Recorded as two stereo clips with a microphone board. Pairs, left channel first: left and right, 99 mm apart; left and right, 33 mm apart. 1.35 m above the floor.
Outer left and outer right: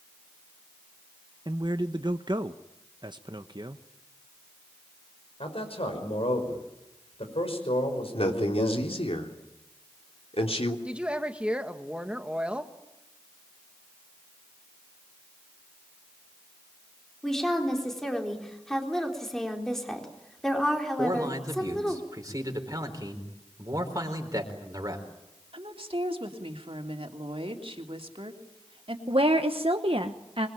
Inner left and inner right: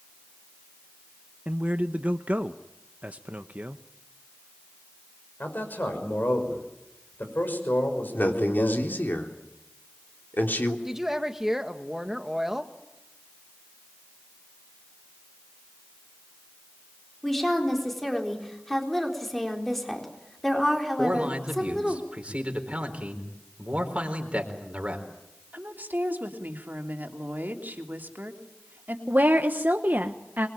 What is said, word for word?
"And where did the goat go?" asked Pinocchio. At that time, moreover, the first door was... Nothing is easier. And she... Did you ever hear of Warner Oil? We shall necessarily have little to say on this head. There are, however, Four lines some of little... preceded a palanquin, more finely decked than the rest. "Come upstairs with me for a minute, Lloyd," she whispered. "And where is Sylvia?"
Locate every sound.
1.4 s a man speaking: 45° right (ahead or behind), 0.8 m
5.4 s a man speaking: 70° left (ahead or behind), 6 m
8.1 s a man speaking: 70° left (ahead or behind), 3 m
10.8 s a woman speaking: 10° right (ahead or behind), 1.9 m
17.2 s a woman speaking: 5° left (ahead or behind), 4 m
21.0 s a man speaking: 35° right (ahead or behind), 4 m
25.5 s a woman speaking: 65° right (ahead or behind), 3 m
29.1 s a woman speaking: 65° right (ahead or behind), 1.2 m